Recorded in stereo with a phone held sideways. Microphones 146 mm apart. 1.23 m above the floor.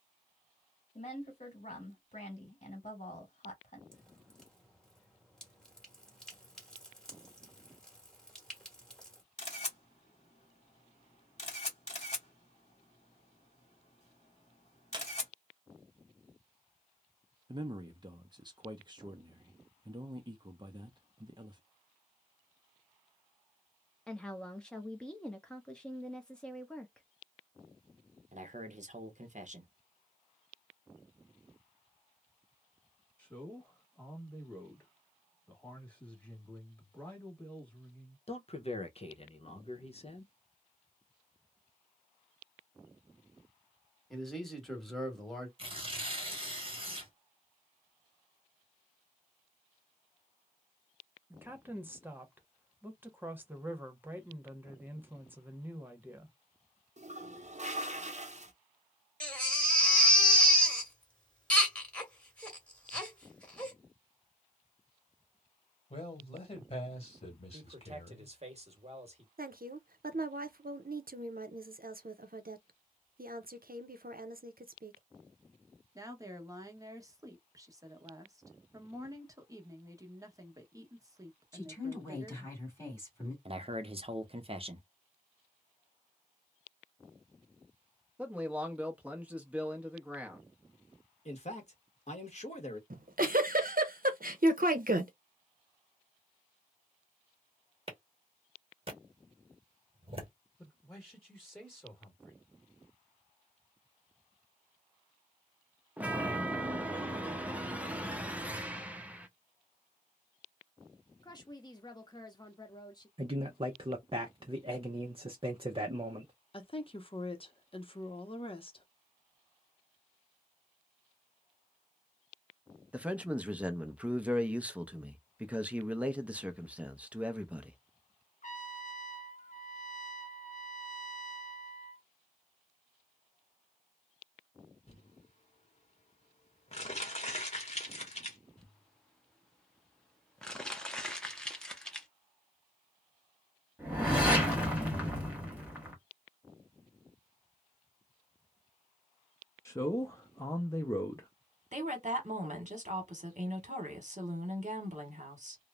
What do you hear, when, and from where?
0.9 s a woman speaking: 50° left (ahead or behind), 1.6 m
3.9 s dripping: 5° left (ahead or behind), 1.3 m
9.4 s a camera shutter: 50° left (ahead or behind), 1.5 m
14.9 s a squeak: 30° right (ahead or behind), 0.5 m
17.5 s a man speaking: 30° right (ahead or behind), 0.5 m
24.1 s a woman speaking: 5° left (ahead or behind), 0.5 m
28.3 s a man speaking: 55° right (ahead or behind), 0.8 m
33.2 s a man speaking: 10° left (ahead or behind), 1.4 m
38.3 s a man speaking: 45° left (ahead or behind), 0.7 m
44.1 s a man speaking: centre (ahead or behind), 1.2 m
45.6 s tearing paper: 40° right (ahead or behind), 1.2 m
51.3 s a woman speaking: 15° right (ahead or behind), 0.9 m
57.0 s a toilet flushing: 50° right (ahead or behind), 0.5 m
59.2 s a baby crying: 10° left (ahead or behind), 1.4 m
65.9 s a man speaking: 45° left (ahead or behind), 1.6 m
67.5 s a man speaking: 45° right (ahead or behind), 1.0 m
69.4 s a woman speaking: 80° right, 0.5 m
76.0 s a woman speaking: 25° right (ahead or behind), 0.9 m
81.5 s a woman speaking: 20° left (ahead or behind), 1.5 m
83.5 s a man speaking: 40° right (ahead or behind), 0.7 m
88.2 s a man speaking: 10° right (ahead or behind), 0.7 m
91.2 s a man speaking: 50° left (ahead or behind), 1.1 m
92.9 s a giggle: 75° right (ahead or behind), 0.7 m
97.9 s a clap: 40° right (ahead or behind), 1.1 m
100.6 s a man speaking: 10° left (ahead or behind), 1.1 m
106.0 s a chime: 10° right (ahead or behind), 0.5 m
111.2 s a woman speaking: 30° left (ahead or behind), 0.9 m
113.2 s a man speaking: 40° right (ahead or behind), 0.5 m
116.5 s a woman speaking: 40° left (ahead or behind), 0.7 m
122.9 s a man speaking: 10° right (ahead or behind), 0.5 m
128.4 s a trumpet: 60° left (ahead or behind), 0.5 m
134.9 s crumpling: 50° left (ahead or behind), 1.1 m
138.6 s crumpling: 5° left (ahead or behind), 0.6 m
143.8 s a whoosh: 10° right (ahead or behind), 1.2 m
149.7 s a man speaking: 20° left (ahead or behind), 0.5 m
151.7 s a woman speaking: 55° right (ahead or behind), 1.2 m